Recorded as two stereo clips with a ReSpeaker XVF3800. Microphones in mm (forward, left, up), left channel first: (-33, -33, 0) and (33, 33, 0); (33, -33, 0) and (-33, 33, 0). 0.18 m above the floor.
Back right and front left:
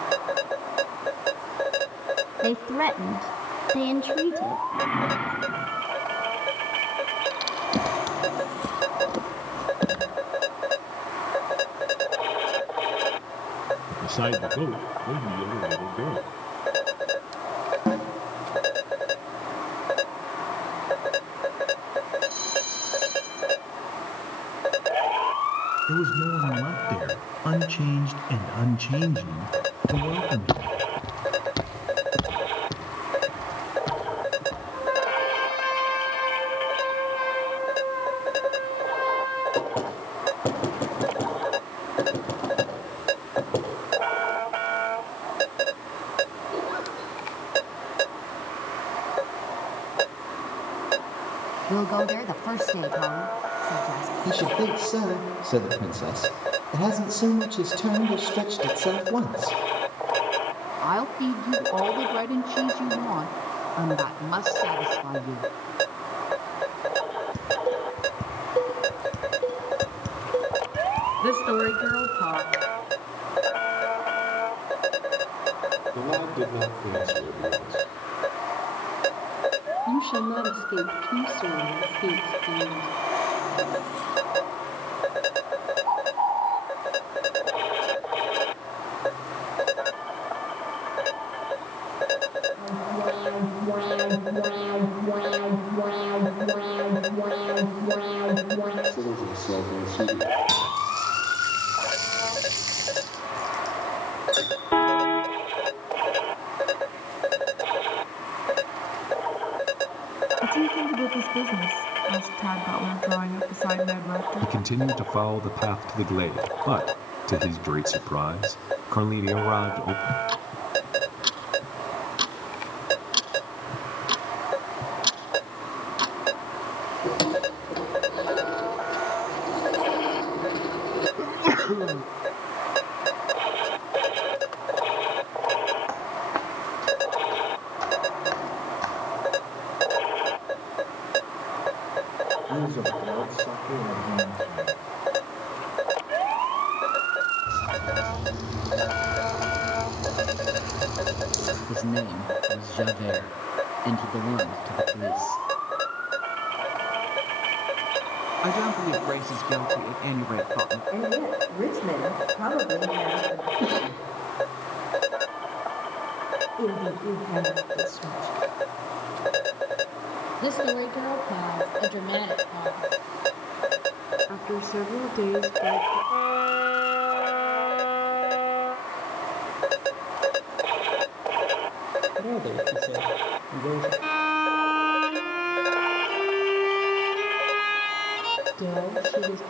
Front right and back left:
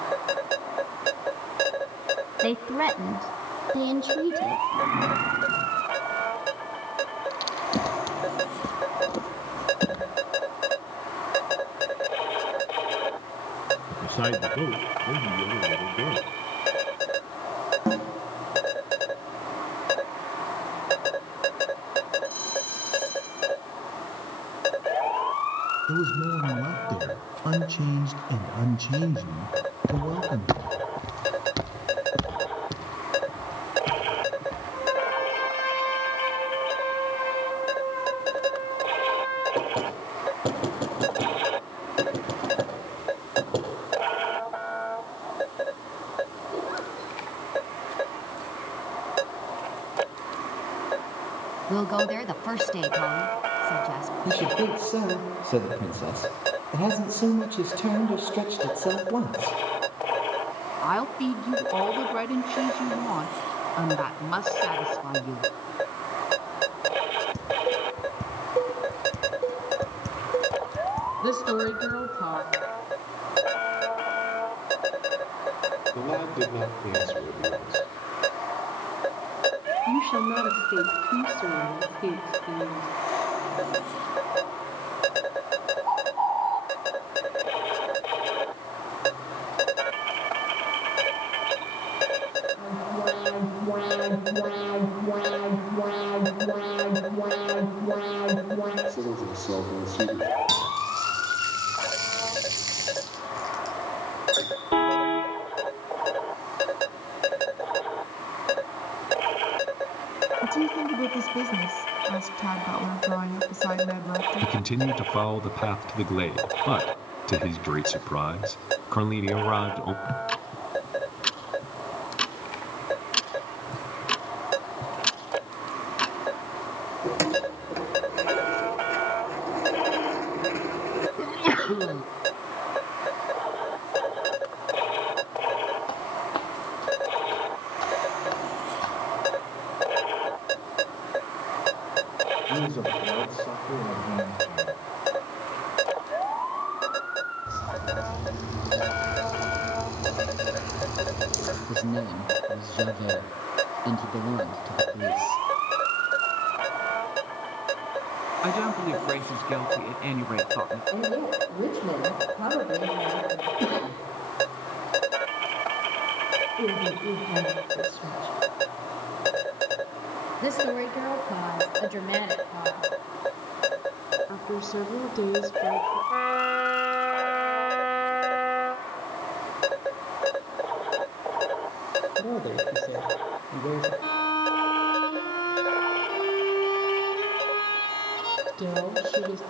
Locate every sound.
2.4 s a woman speaking: 60° left, 1.2 m; by 4.6 s 165° left, 1.9 m
4.7 s a whoosh: 155° left, 1.3 m
7.3 s a crack: 5° left, 2.5 m
13.9 s a man speaking: 20° left, 2.5 m
17.9 s a snare drum: 80° left, 8.5 m
22.2 s a bell: 25° left, 5.5 m
25.9 s a man speaking: 150° left, 2.5 m
29.8 s footsteps: 155° right, 0.7 m; by 34.6 s 175° left, 4.5 m
34.7 s a trumpet: 70° left, 9 m
39.5 s knocking: 160° left, 5 m
46.5 s a giggle: 80° left, 5.5 m
51.7 s a woman speaking: 130° right, 1.4 m
54.2 s a man speaking: 65° left, 6 m
60.8 s a woman speaking: 35° left, 1.8 m
67.3 s dishes clattering: 80° left, 3.5 m
71.2 s a woman speaking: 110° left, 2 m
72.5 s a finger snap: 160° left, 1.3 m
76.0 s a man speaking: 15° left, 5.5 m
79.9 s a woman speaking: 150° right, 3.5 m
85.9 s a bird: 50° left, 1.9 m
92.6 s an alarm: 50° left, 8 m
98.8 s a man speaking: 175° right, 10 m
100.5 s a running tap: 90° left, 2 m
104.7 s a car horn: 155° left, 4 m
110.4 s a woman speaking: 80° right, 1.5 m
114.4 s a man speaking: 30° left, 1.3 m
120.0 s ticking: 30° left, 0.6 m
127.0 s keys jangling: 165° right, 2 m
131.2 s a sneeze: 25° left, 1.1 m
135.9 s footsteps: 20° right, 0.6 m; by 139.0 s 5° right, 4 m
142.5 s a man speaking: 30° left, 6.5 m
147.5 s dripping: 20° left, 10 m
151.7 s a man speaking: 150° left, 3 m
158.4 s a woman speaking: 75° left, 1.4 m
160.9 s a woman speaking: 105° left, 8.5 m
163.6 s a cough: 20° left, 5.5 m
166.6 s a woman speaking: 165° left, 6 m
170.4 s a woman speaking: 170° right, 4 m
174.3 s a woman speaking: 80° right, 1.7 m
176.1 s a trumpet: 145° right, 4 m
182.2 s a man speaking: 5° left, 7 m
184.0 s a violin: 40° right, 2 m
188.5 s a woman speaking: 165° left, 6 m